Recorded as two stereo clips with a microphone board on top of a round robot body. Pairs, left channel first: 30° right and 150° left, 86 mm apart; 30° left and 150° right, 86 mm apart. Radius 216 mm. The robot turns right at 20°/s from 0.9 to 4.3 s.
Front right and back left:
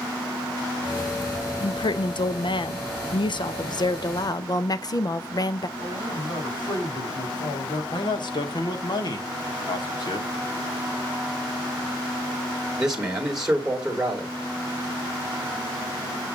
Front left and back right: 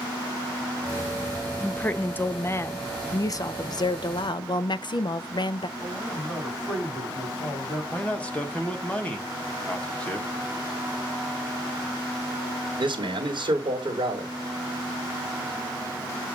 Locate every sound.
1.6 s a woman speaking: 45° right, 0.8 m; by 5.7 s 5° left, 0.8 m
5.8 s a man speaking: 55° right, 4 m
7.9 s a man speaking: 45° right, 1.7 m
12.8 s a man speaking: 130° right, 1.6 m